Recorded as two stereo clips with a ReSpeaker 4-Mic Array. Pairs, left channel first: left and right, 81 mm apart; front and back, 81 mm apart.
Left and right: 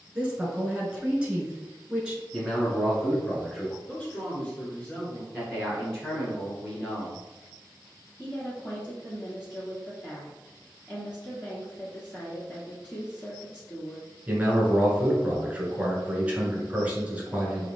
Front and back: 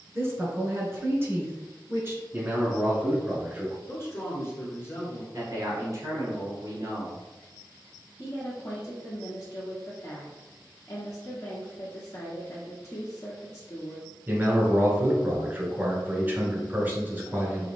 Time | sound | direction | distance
0.1 | a woman speaking | 155° right | 1.4 m
2.3 | a man speaking | 170° left | 1.1 m
3.9 | a man speaking | 30° left | 1.7 m
5.3 | a man speaking | 165° left | 1.5 m
8.2 | a woman speaking | 25° left | 1.6 m
14.3 | a man speaking | 145° right | 1.3 m